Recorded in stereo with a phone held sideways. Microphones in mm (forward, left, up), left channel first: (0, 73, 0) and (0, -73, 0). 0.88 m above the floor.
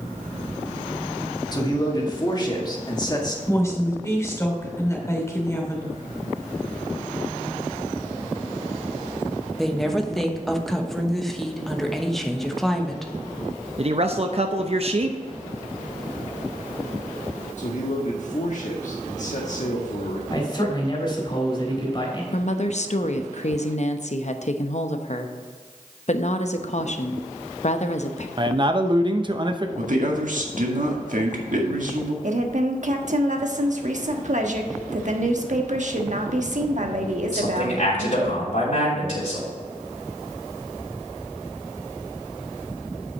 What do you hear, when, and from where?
1.5 s a man speaking: 30° left (ahead or behind), 1.8 m
3.5 s a woman speaking: 20° left (ahead or behind), 2.5 m
9.6 s a woman speaking: centre (ahead or behind), 1.0 m
13.8 s a man speaking: 45° right (ahead or behind), 0.6 m
17.6 s a man speaking: 60° left (ahead or behind), 1.4 m
20.3 s a man speaking: 30° left (ahead or behind), 3.5 m
22.3 s a woman speaking: 55° left (ahead or behind), 0.8 m
28.4 s a man speaking: 35° right (ahead or behind), 0.7 m
29.8 s a man speaking: 65° right (ahead or behind), 1.7 m
32.2 s a woman speaking: 60° right (ahead or behind), 1.2 m
37.3 s a man speaking: 60° left (ahead or behind), 3 m